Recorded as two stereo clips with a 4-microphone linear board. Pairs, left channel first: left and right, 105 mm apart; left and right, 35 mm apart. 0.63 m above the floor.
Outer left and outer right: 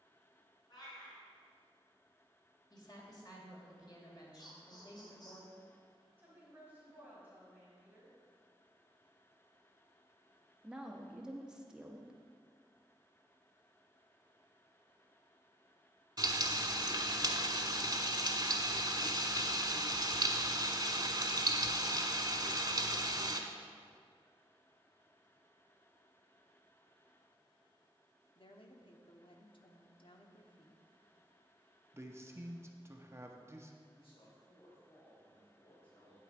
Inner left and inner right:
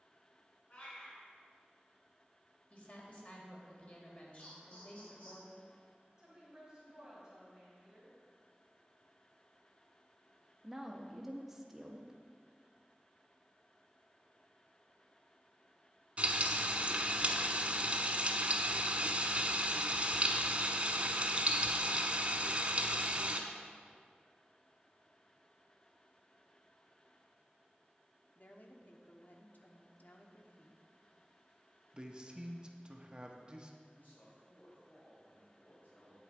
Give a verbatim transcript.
You sat beside her on the piano bench and placed your fork. Something went spoiled, tell man Peter. No, you didn't steal it. There lay the paper, wet and torn, down at their feet. They seemed to have dis- We saw four fall when the floor was elevated.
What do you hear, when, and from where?
0.7 s a cat meowing: 45° left (ahead or behind), 3.5 m
2.7 s a woman speaking: 40° left (ahead or behind), 2.5 m
4.4 s laughter: 45° left (ahead or behind), 3 m
6.2 s a woman speaking: 20° right (ahead or behind), 3 m
10.6 s a woman speaking: 5° right (ahead or behind), 0.9 m
16.2 s frying: 40° right (ahead or behind), 0.8 m
28.4 s a woman speaking: 55° left (ahead or behind), 1.0 m
31.9 s a man speaking: 25° right (ahead or behind), 0.8 m
34.0 s a man speaking: 65° left (ahead or behind), 4 m